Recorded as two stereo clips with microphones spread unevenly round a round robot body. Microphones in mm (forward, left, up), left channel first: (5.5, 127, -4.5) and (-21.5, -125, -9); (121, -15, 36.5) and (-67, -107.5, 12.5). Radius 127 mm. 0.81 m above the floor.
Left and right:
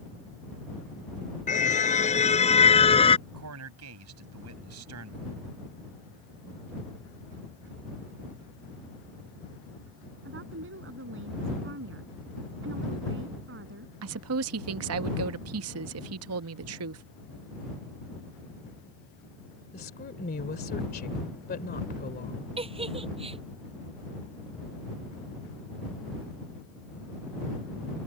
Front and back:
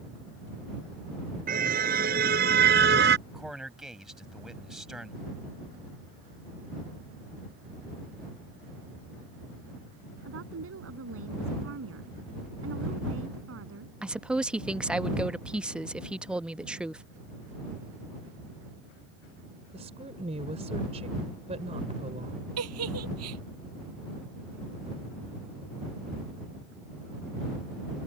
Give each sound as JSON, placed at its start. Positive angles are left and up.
{"t": 1.5, "sound": "a car horn", "azimuth_deg": 145}
{"t": 3.3, "sound": "a man speaking", "azimuth_deg": -65}
{"t": 10.2, "sound": "a woman speaking", "azimuth_deg": -140}
{"t": 14.0, "sound": "a woman speaking", "azimuth_deg": -70}
{"t": 19.7, "sound": "a woman speaking", "azimuth_deg": 140}
{"t": 22.6, "sound": "a giggle", "azimuth_deg": -165}